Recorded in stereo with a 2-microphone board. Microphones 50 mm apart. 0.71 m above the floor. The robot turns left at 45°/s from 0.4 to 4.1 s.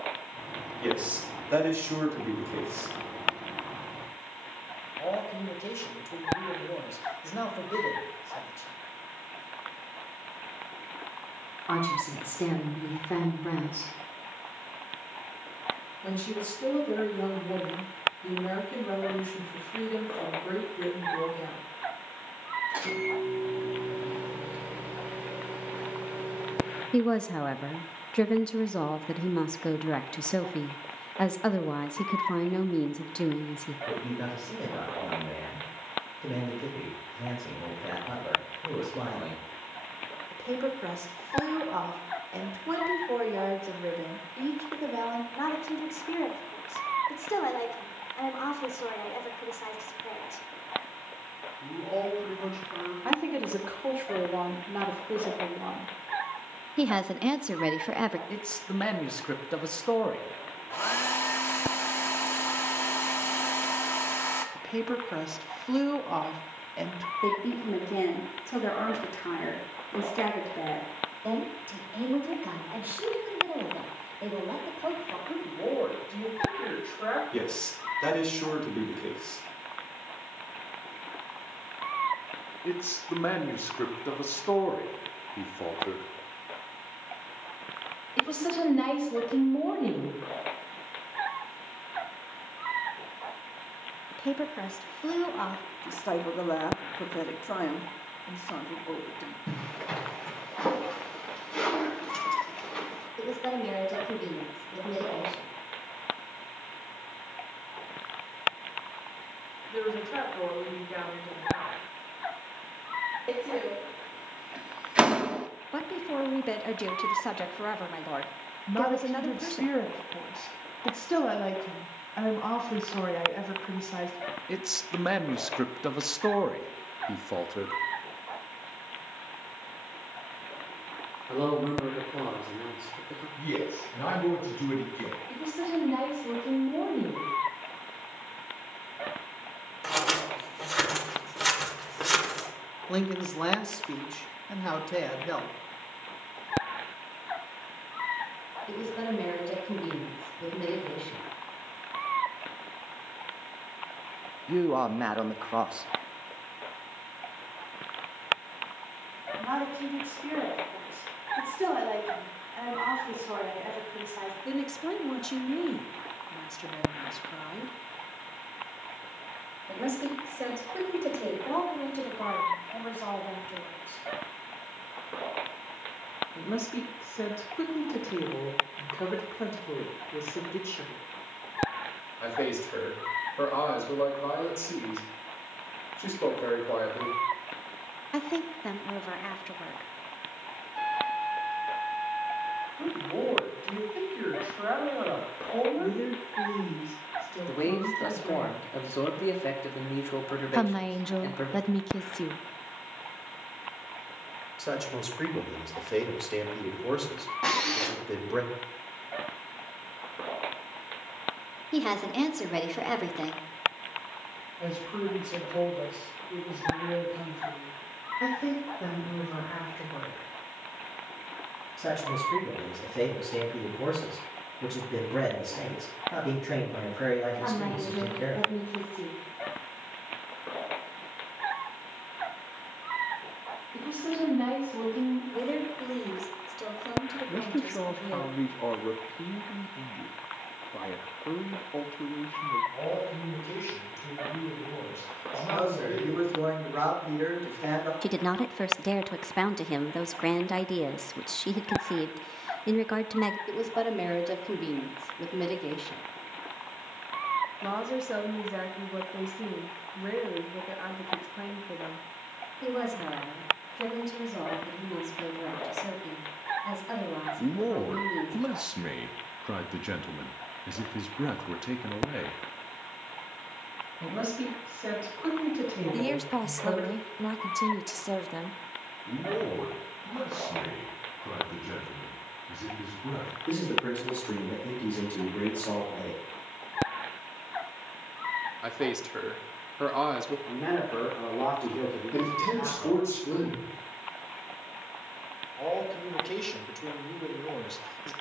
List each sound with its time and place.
0.8 s a man speaking: 20° right, 3.5 m; by 2.9 s 115° right, 3.5 m
5.0 s a man speaking: 75° left (ahead or behind), 2.5 m
11.7 s a woman speaking: 45° left (ahead or behind), 2 m
16.0 s a woman speaking: 35° left (ahead or behind), 5 m
22.7 s a microwave: 35° right (ahead or behind), 5.5 m
26.9 s a woman speaking: 20° left (ahead or behind), 0.6 m
33.9 s a man speaking: centre (ahead or behind), 3 m
40.3 s a woman speaking: 75° right (ahead or behind), 2 m
45.3 s a woman speaking: 75° left (ahead or behind), 1.7 m
51.6 s a man speaking: 10° right (ahead or behind), 4.5 m
53.0 s a woman speaking: 40° right (ahead or behind), 1.8 m
56.8 s a woman speaking: 20° right (ahead or behind), 0.6 m
58.3 s a man speaking: 20° left (ahead or behind), 1.0 m
60.7 s a hair dryer: 55° left (ahead or behind), 1.0 m
64.5 s a woman speaking: 10° right (ahead or behind), 1.1 m
67.2 s a woman speaking: 65° left (ahead or behind), 1.9 m
71.2 s a woman speaking: 40° right (ahead or behind), 3.5 m
75.3 s a woman speaking: 25° left (ahead or behind), 3.5 m
77.3 s a man speaking: 20° left (ahead or behind), 3.5 m
82.6 s a man speaking: 50° left (ahead or behind), 1.5 m
88.2 s a woman speaking: 25° left (ahead or behind), 3 m
94.1 s a woman speaking: 20° left (ahead or behind), 1.0 m
95.8 s a woman speaking: 55° left (ahead or behind), 1.4 m
99.5 s a zipper: 15° left (ahead or behind), 6.5 m
103.2 s a woman speaking: 5° left (ahead or behind), 7 m
109.7 s a woman speaking: 5° left (ahead or behind), 4 m
113.3 s a door slam: 20° right (ahead or behind), 0.5 m
115.7 s a woman speaking: 20° left (ahead or behind), 0.8 m
118.7 s a woman speaking: 20° left (ahead or behind), 1.1 m
124.5 s a man speaking: 10° right (ahead or behind), 0.7 m
131.3 s a man speaking: 30° right (ahead or behind), 1.9 m
133.4 s a man speaking: 45° left (ahead or behind), 7.5 m
135.3 s a woman speaking: 35° right (ahead or behind), 3.5 m
139.8 s scissors: centre (ahead or behind), 1.8 m
142.9 s a man speaking: 15° left (ahead or behind), 1.3 m
148.7 s a woman speaking: 20° left (ahead or behind), 7 m
154.5 s a man speaking: 25° right (ahead or behind), 0.5 m
159.4 s a woman speaking: 45° right (ahead or behind), 5 m
164.4 s a woman speaking: 10° left (ahead or behind), 1.5 m
169.7 s a woman speaking: 60° right (ahead or behind), 3.5 m
171.4 s a woman speaking: 45° left (ahead or behind), 4 m
176.3 s a woman speaking: 55° left (ahead or behind), 1.8 m
182.2 s a man speaking: 60° left (ahead or behind), 3 m
188.1 s a woman speaking: 15° left (ahead or behind), 1.0 m
190.8 s a trumpet: 5° right (ahead or behind), 1.1 m
192.8 s a woman speaking: 35° right (ahead or behind), 4 m
195.8 s a woman speaking: 65° left (ahead or behind), 2.5 m
197.5 s a man speaking: 55° left (ahead or behind), 1.6 m
200.5 s a woman speaking: 10° left (ahead or behind), 0.5 m
204.6 s a man speaking: 10° right (ahead or behind), 2.5 m
207.4 s a drill: 15° left (ahead or behind), 4 m
211.7 s a woman speaking: centre (ahead or behind), 1.4 m
214.6 s a man speaking: 20° right (ahead or behind), 4 m
218.2 s a woman speaking: 55° left (ahead or behind), 3 m
221.8 s a man speaking: 5° left (ahead or behind), 4 m
227.4 s a woman speaking: 40° left (ahead or behind), 6.5 m
233.7 s a woman speaking: 45° right (ahead or behind), 5.5 m
235.3 s a woman speaking: centre (ahead or behind), 3 m
237.3 s a man speaking: 35° left (ahead or behind), 1.1 m
242.7 s a man speaking: 65° left (ahead or behind), 5 m
245.5 s a man speaking: 55° right (ahead or behind), 4.5 m
248.0 s a woman speaking: 10° left (ahead or behind), 0.5 m
253.5 s a woman speaking: 5° left (ahead or behind), 1.3 m
257.6 s a woman speaking: 15° right (ahead or behind), 1.2 m
262.6 s a woman speaking: 5° right (ahead or behind), 6.5 m
267.4 s a man speaking: 20° right (ahead or behind), 0.7 m
274.0 s a woman speaking: 30° right (ahead or behind), 6.5 m
275.9 s a woman speaking: centre (ahead or behind), 0.7 m
279.1 s a man speaking: 5° right (ahead or behind), 4.5 m
283.5 s a man speaking: 35° left (ahead or behind), 2.5 m
288.6 s a man speaking: 15° right (ahead or behind), 1.2 m
290.5 s a man speaking: 25° left (ahead or behind), 2 m
292.1 s a man speaking: 75° left (ahead or behind), 5 m
295.6 s a man speaking: 10° left (ahead or behind), 2 m